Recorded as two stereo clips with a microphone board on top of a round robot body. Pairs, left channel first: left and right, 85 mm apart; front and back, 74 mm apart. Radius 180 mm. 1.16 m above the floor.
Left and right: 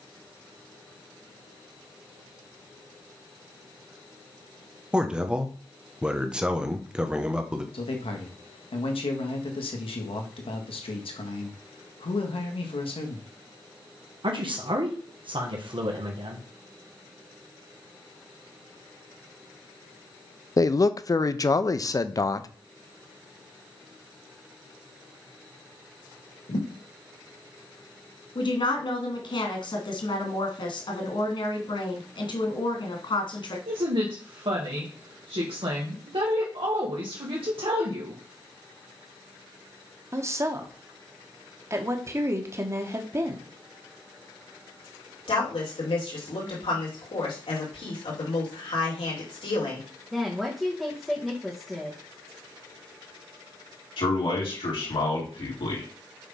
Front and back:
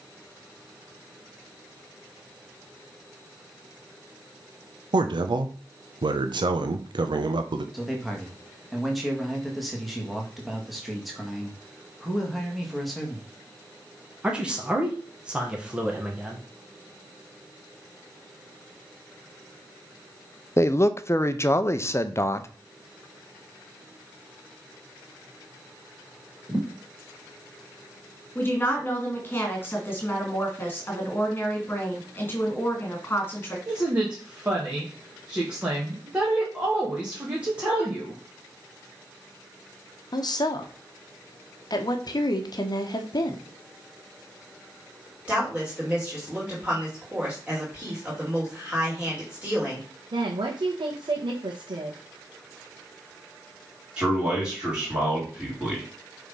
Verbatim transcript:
"Poor devil," muttered Selwyn, covering him up with it. So they parted, and when she arrived at the city, she walked about the streets crying, "Who will hire me for a servant?" "Aren't you sorry?" Sonia flew at him again. "They look very jolly," said Dot. "We do not know the mechanics of this metamorphosis of an ordinary brain into an organ of concentric..." "Isn't it funny," she exclaimed, "that I always forget to tell you?" "Oh, so? At what period can that have been?" Doubtless the mistress looked upon this course as a piece of the most high-handed stealing. Then what do you think Saint Nicholas did? Sir Leicester smiled feebly.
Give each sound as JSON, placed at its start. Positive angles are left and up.
{"t": 4.9, "sound": "a man speaking", "azimuth_deg": -170, "distance_m": 0.7}
{"t": 7.7, "sound": "a man speaking", "azimuth_deg": 90, "distance_m": 1.7}
{"t": 14.2, "sound": "a man speaking", "azimuth_deg": -105, "distance_m": 1.6}
{"t": 20.6, "sound": "a man speaking", "azimuth_deg": 50, "distance_m": 0.7}
{"t": 26.5, "sound": "a thud", "azimuth_deg": 85, "distance_m": 1.5}
{"t": 28.4, "sound": "a woman speaking", "azimuth_deg": 65, "distance_m": 2.5}
{"t": 33.7, "sound": "a woman speaking", "azimuth_deg": -105, "distance_m": 2.0}
{"t": 40.1, "sound": "a woman speaking", "azimuth_deg": -30, "distance_m": 1.0}
{"t": 45.3, "sound": "a woman speaking", "azimuth_deg": 105, "distance_m": 4.0}
{"t": 50.1, "sound": "a woman speaking", "azimuth_deg": 180, "distance_m": 1.4}
{"t": 54.0, "sound": "a man speaking", "azimuth_deg": 100, "distance_m": 3.5}